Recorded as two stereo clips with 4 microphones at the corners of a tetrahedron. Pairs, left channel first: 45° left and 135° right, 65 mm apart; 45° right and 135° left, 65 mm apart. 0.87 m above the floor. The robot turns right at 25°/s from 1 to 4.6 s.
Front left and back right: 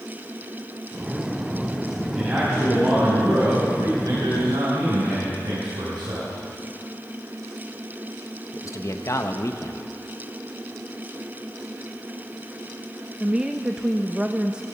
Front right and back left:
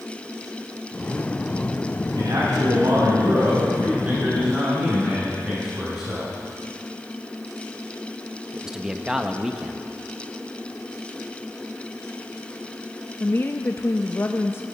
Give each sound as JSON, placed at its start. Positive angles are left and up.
{"t": 2.1, "sound": "a man speaking", "azimuth_deg": 135, "distance_m": 5.5}
{"t": 8.5, "sound": "a man speaking", "azimuth_deg": 55, "distance_m": 0.8}
{"t": 13.2, "sound": "a woman speaking", "azimuth_deg": -70, "distance_m": 0.6}